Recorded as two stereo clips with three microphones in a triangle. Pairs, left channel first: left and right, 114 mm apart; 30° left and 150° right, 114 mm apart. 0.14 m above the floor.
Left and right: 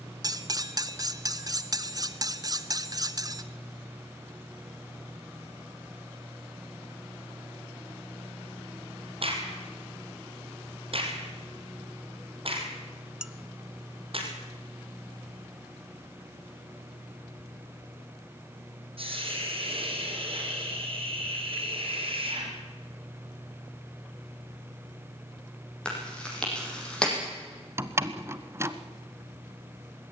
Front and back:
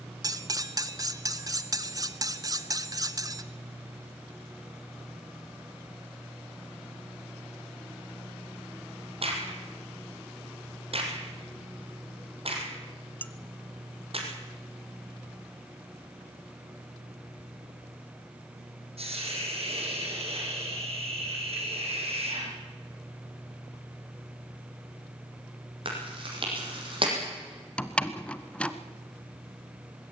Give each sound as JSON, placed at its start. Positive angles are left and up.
{"t": 0.2, "sound": "cutlery clinking", "azimuth_deg": -115, "distance_m": 0.9}
{"t": 9.2, "sound": "a crack", "azimuth_deg": -120, "distance_m": 4.0}
{"t": 13.2, "sound": "dishes clattering", "azimuth_deg": -20, "distance_m": 0.8}
{"t": 19.0, "sound": "a hiss", "azimuth_deg": -125, "distance_m": 5.5}
{"t": 25.9, "sound": "chewing", "azimuth_deg": 170, "distance_m": 7.0}
{"t": 27.8, "sound": "a door slam", "azimuth_deg": -45, "distance_m": 0.9}